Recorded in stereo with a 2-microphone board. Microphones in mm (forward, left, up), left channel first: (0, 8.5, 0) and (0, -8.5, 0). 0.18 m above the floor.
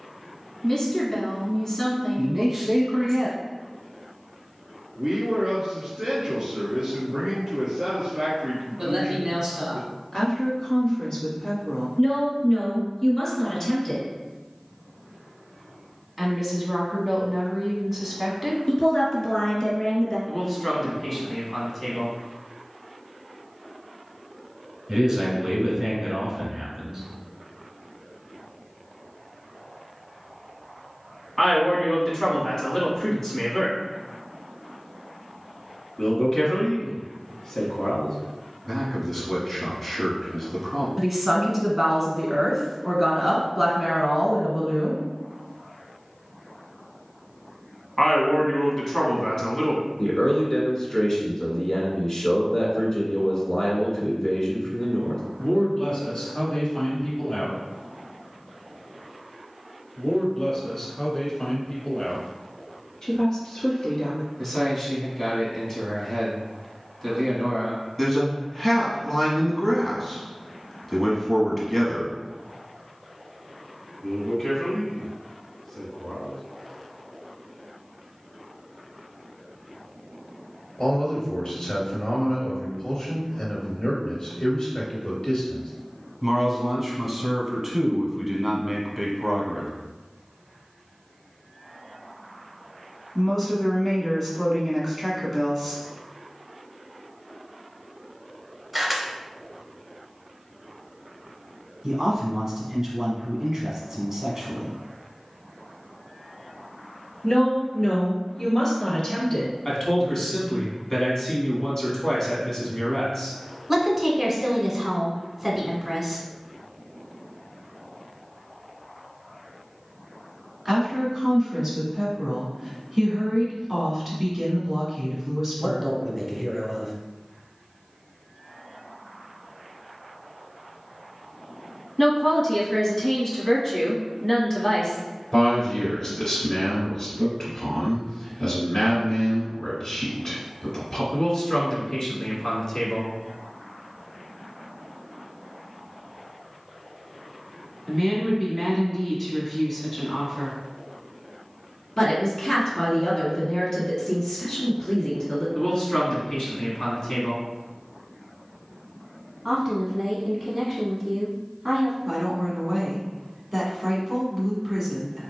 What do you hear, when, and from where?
0.6 s a woman speaking: 15° left (ahead or behind), 1.6 m
2.2 s a man speaking: 20° right (ahead or behind), 1.2 m
5.0 s a man speaking: 20° right (ahead or behind), 2.0 m
8.8 s a man speaking: 25° right (ahead or behind), 1.2 m
10.1 s a woman speaking: 35° left (ahead or behind), 1.5 m
12.0 s a woman speaking: 30° left (ahead or behind), 2 m
16.2 s a woman speaking: centre (ahead or behind), 1.2 m
18.7 s a woman speaking: 55° left (ahead or behind), 1.9 m
20.3 s a man speaking: 5° left (ahead or behind), 1.0 m
24.9 s a man speaking: 30° right (ahead or behind), 1.8 m
31.4 s a man speaking: 25° left (ahead or behind), 1.6 m
36.0 s a man speaking: 40° left (ahead or behind), 1.4 m
38.6 s a man speaking: 15° left (ahead or behind), 1.5 m
41.0 s a woman speaking: centre (ahead or behind), 1.4 m
48.0 s a man speaking: 25° left (ahead or behind), 1.2 m
50.0 s a man speaking: 35° left (ahead or behind), 1.6 m
55.4 s a man speaking: 50° left (ahead or behind), 1.8 m
60.0 s a man speaking: 35° left (ahead or behind), 1.8 m
63.0 s a woman speaking: 40° left (ahead or behind), 1.4 m
64.4 s a man speaking: 15° left (ahead or behind), 1.6 m
68.0 s a man speaking: 10° left (ahead or behind), 1.1 m
74.0 s a man speaking: 20° left (ahead or behind), 1.9 m
80.8 s a man speaking: 55° left (ahead or behind), 1.9 m
86.2 s a man speaking: 10° right (ahead or behind), 1.1 m
93.2 s a woman speaking: 5° left (ahead or behind), 1.3 m
98.7 s a camera shutter: 10° right (ahead or behind), 0.9 m
101.8 s a man speaking: 30° right (ahead or behind), 1.3 m
107.2 s a woman speaking: 35° left (ahead or behind), 1.4 m
109.7 s a man speaking: 30° left (ahead or behind), 1.4 m
113.7 s a woman speaking: centre (ahead or behind), 1.1 m
120.7 s a woman speaking: 15° right (ahead or behind), 1.8 m
125.6 s a man speaking: 5° right (ahead or behind), 1.0 m
132.0 s a woman speaking: 25° left (ahead or behind), 1.5 m
135.3 s a man speaking: 25° left (ahead or behind), 1.8 m
141.1 s a man speaking: 35° left (ahead or behind), 1.6 m
147.9 s a woman speaking: centre (ahead or behind), 1.4 m
152.0 s a woman speaking: 45° left (ahead or behind), 1.6 m
155.6 s a man speaking: 40° left (ahead or behind), 1.7 m
159.4 s a woman speaking: 5° right (ahead or behind), 1.8 m
162.1 s a woman speaking: 20° right (ahead or behind), 1.6 m